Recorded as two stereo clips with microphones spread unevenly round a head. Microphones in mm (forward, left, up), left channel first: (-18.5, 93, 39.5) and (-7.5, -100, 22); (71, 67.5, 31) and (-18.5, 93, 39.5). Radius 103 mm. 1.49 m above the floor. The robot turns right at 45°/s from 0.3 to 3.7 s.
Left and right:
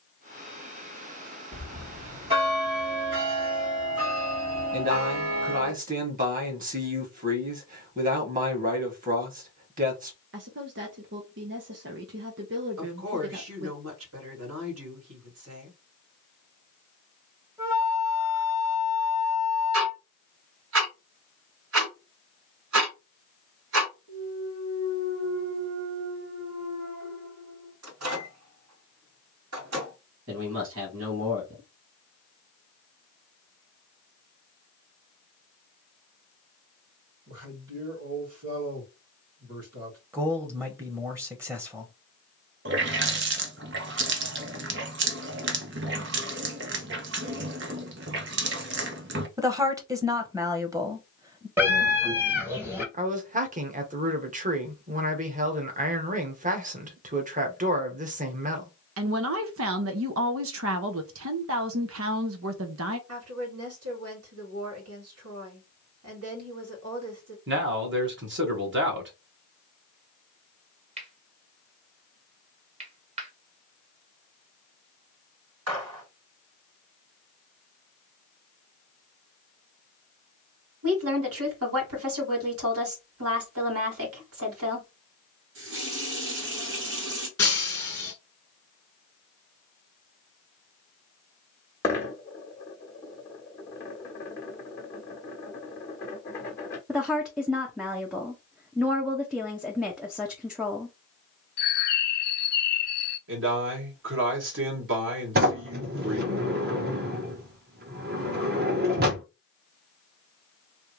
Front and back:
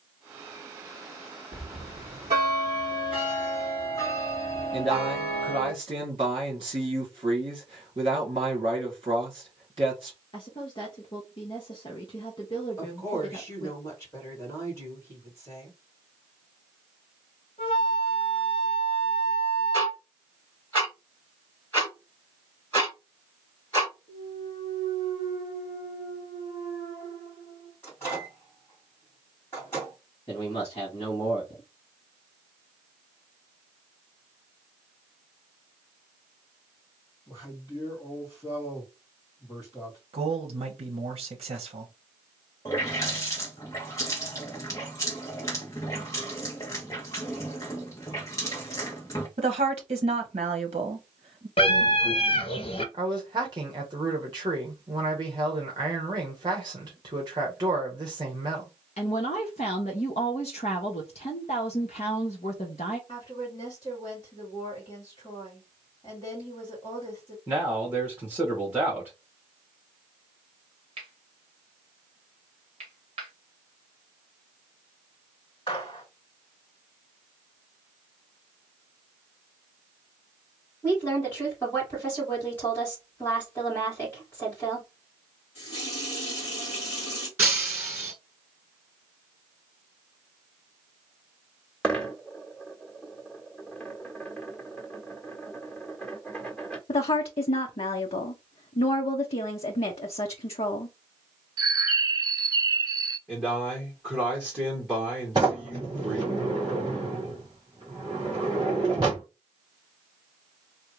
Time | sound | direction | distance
1.5 | a bell | 175° left | 2 m
4.7 | a man speaking | 135° right | 1.9 m
10.3 | a woman speaking | 60° right | 0.9 m
12.8 | a woman speaking | 90° right | 2.5 m
17.6 | a flute | 10° right | 1.7 m
19.7 | ticking | 100° right | 2.5 m
24.1 | a clunk | 70° right | 1.6 m
27.8 | a microwave | 95° right | 2.5 m
30.3 | a man speaking | 60° right | 1.8 m
37.3 | a man speaking | 85° right | 2.5 m
40.1 | a man speaking | 160° right | 0.9 m
42.6 | a running tap | 85° right | 0.7 m
49.4 | a woman speaking | 160° right | 0.9 m
51.6 | a scream | 5° right | 1.6 m
52.9 | a man speaking | 135° right | 1.1 m
59.0 | a woman speaking | 60° right | 0.8 m
63.1 | a woman speaking | 85° right | 2.5 m
67.5 | a man speaking | 115° right | 1.7 m
71.0 | cutlery clinking | 145° right | 1.1 m
75.7 | a gunshot | 85° right | 2.5 m
80.8 | a woman speaking | 95° right | 2.5 m
85.5 | a running tap | 55° right | 1.5 m
87.4 | breaking glass | 145° left | 1.5 m
91.8 | a dropped coin | 65° left | 1.1 m
96.9 | a woman speaking | straight ahead | 0.7 m
101.6 | a bird | 125° left | 0.8 m
103.3 | a man speaking | 110° right | 2 m
105.3 | a sliding door | 125° right | 1.0 m